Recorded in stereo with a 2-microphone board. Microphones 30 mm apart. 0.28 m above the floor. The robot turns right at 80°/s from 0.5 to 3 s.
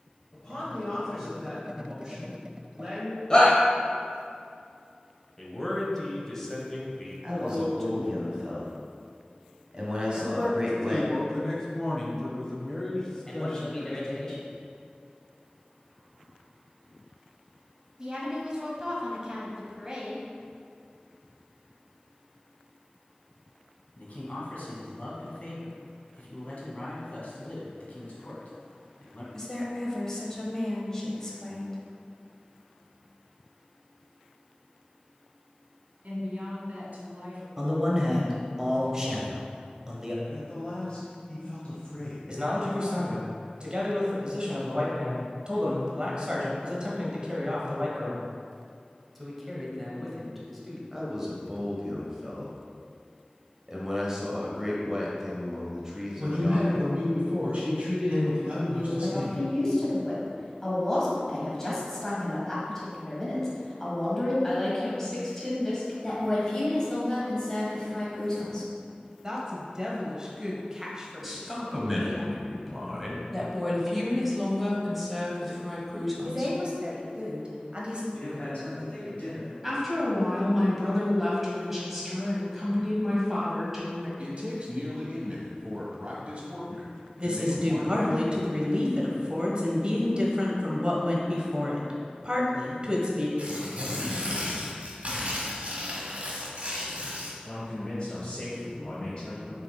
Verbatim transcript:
Upon the authors of that motion, Lang... Ah! They were indeed descending the... I was a fool, young fellow. And when I saw a great wind... The next morning, there was a merry discussion... And what should be their invitation? The avenue was roped off on account of the parade. The king offers him his love and favor if you will let him ride with us to live at the king's court. Was there ever such a man, she exclaimed. And beyond that to life. On the one hand, all shadow. On the other. At the last, he felt afraid. His knowledge grew stronger. Together with the position of the white man, told him the black sergeant was attempting to carry off the white girl. So he carried them with him to the studio. I was a bold young fellow. And when I saw a great white thing among the trees... When he met her the week before, she treated him with the utmost esteem. Well, used to the whip. I was, I have just standing at that particular minute. I wondering... I like him six-tin biscuit. That were furious over and served with fried croutons. That's a devilish good catch for... Stop a minute, he replied. That boiled a few minutes longer and served with fried croutons. His aim was very good, and he's... You had something to think of dinner. After a while, my brother left Winchester and accompanied my father to Rome. It takes nearly a minute for a practiced workman. This is due partly to the relief it affords in being different from what went before it, partly to its being... I'm convinced I'm safe with what I may tell you.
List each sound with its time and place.
0.3 s a woman speaking: 20° left (ahead or behind), 1.5 m; by 3.2 s 15° right (ahead or behind), 1.5 m
3.3 s a shout: 20° left (ahead or behind), 1.1 m
5.4 s a man speaking: 15° left (ahead or behind), 1.2 m
7.2 s a man speaking: 30° right (ahead or behind), 1.5 m
10.1 s a man speaking: 20° left (ahead or behind), 1.1 m
13.3 s a man speaking: 20° left (ahead or behind), 1.2 m
18.0 s a woman speaking: 25° right (ahead or behind), 1.4 m
23.9 s a man speaking: 55° left (ahead or behind), 1.9 m
29.3 s a woman speaking: 15° left (ahead or behind), 1.1 m
36.0 s a woman speaking: 60° right (ahead or behind), 1.9 m
37.6 s a man speaking: 20° right (ahead or behind), 1.0 m
40.2 s a man speaking: 30° left (ahead or behind), 1.2 m
42.3 s a man speaking: 30° right (ahead or behind), 1.4 m
49.1 s a man speaking: centre (ahead or behind), 1.3 m
50.9 s a man speaking: 20° right (ahead or behind), 1.1 m
56.2 s a man speaking: 40° right (ahead or behind), 2.0 m
58.5 s a woman speaking: 15° left (ahead or behind), 1.7 m
64.4 s a woman speaking: 10° left (ahead or behind), 2.0 m
66.0 s a woman speaking: 15° left (ahead or behind), 1.3 m
69.2 s a woman speaking: 25° right (ahead or behind), 1.2 m
71.2 s a man speaking: 10° right (ahead or behind), 1.4 m
73.3 s a woman speaking: centre (ahead or behind), 1.1 m
76.2 s a woman speaking: 35° right (ahead or behind), 1.1 m
78.1 s a man speaking: 50° left (ahead or behind), 2 m
79.6 s a woman speaking: 5° right (ahead or behind), 1.9 m
84.2 s a man speaking: 40° right (ahead or behind), 1.4 m
87.2 s a woman speaking: 35° right (ahead or behind), 1.0 m
93.4 s tearing paper: 45° right (ahead or behind), 1.4 m
97.4 s a man speaking: 30° left (ahead or behind), 1.6 m